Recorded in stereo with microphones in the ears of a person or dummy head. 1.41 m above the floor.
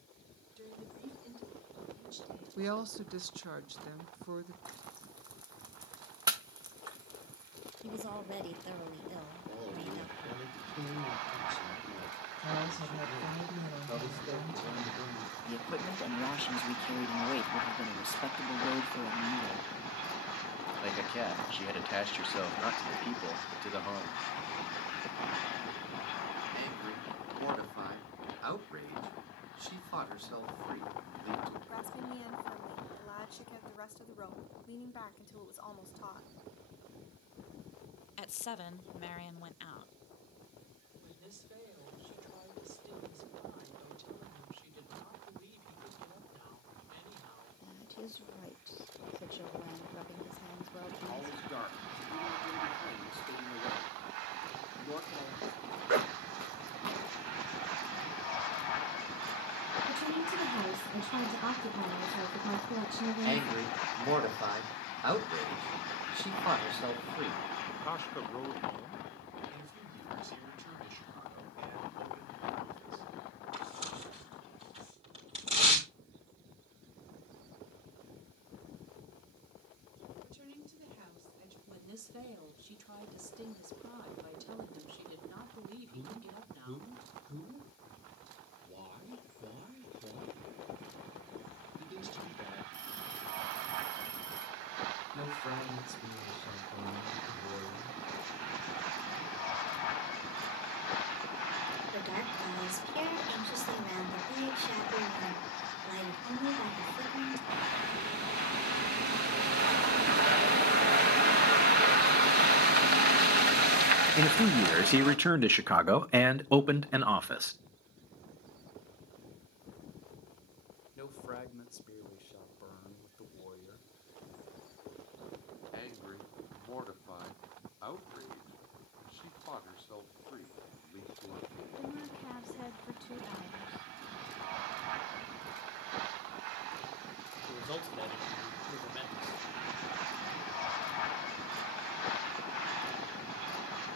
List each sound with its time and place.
0.6 s a woman speaking: 65° right (ahead or behind), 4 m; by 2.5 s 40° right (ahead or behind), 5.5 m
2.6 s a woman speaking: 70° right (ahead or behind), 0.7 m
4.7 s frying: 25° right (ahead or behind), 0.9 m
7.8 s a woman speaking: 50° right (ahead or behind), 1.0 m
9.4 s a man speaking: 35° right (ahead or behind), 5 m
12.4 s a woman speaking: 55° right (ahead or behind), 1.7 m
13.9 s a man speaking: 65° right (ahead or behind), 6 m
15.4 s a man speaking: centre (ahead or behind), 0.9 m
20.8 s a man speaking: centre (ahead or behind), 1.3 m
26.5 s a man speaking: 80° right, 2 m
31.7 s a woman speaking: 25° left (ahead or behind), 1.2 m
38.2 s a woman speaking: 40° left (ahead or behind), 0.6 m
41.0 s a woman speaking: 60° right (ahead or behind), 7 m
47.6 s a woman speaking: 10° left (ahead or behind), 0.8 m
51.1 s a man speaking: 20° left (ahead or behind), 2 m
55.4 s a zipper: 60° right (ahead or behind), 1.2 m
59.9 s a woman speaking: 80° right, 1.8 m
63.2 s a man speaking: 30° right (ahead or behind), 3 m
67.7 s a man speaking: 10° left (ahead or behind), 0.7 m
69.5 s a man speaking: 50° right (ahead or behind), 5 m
73.5 s tearing paper: 40° right (ahead or behind), 3.5 m
80.2 s a woman speaking: 55° right (ahead or behind), 5.5 m
81.7 s a woman speaking: 85° right, 3 m
85.9 s a man speaking: 35° right (ahead or behind), 4.5 m
92.7 s a phone ringing: 50° right (ahead or behind), 4.5 m
95.1 s a man speaking: 75° right (ahead or behind), 6 m
101.9 s a woman speaking: 60° right (ahead or behind), 5.5 m
107.5 s a bird: 55° right (ahead or behind), 0.8 m
114.2 s a man speaking: 20° right (ahead or behind), 0.6 m
121.0 s a man speaking: 50° left (ahead or behind), 1.1 m
125.7 s a man speaking: 20° left (ahead or behind), 1.3 m
131.8 s a woman speaking: 5° right (ahead or behind), 1.1 m
137.5 s a man speaking: centre (ahead or behind), 2.0 m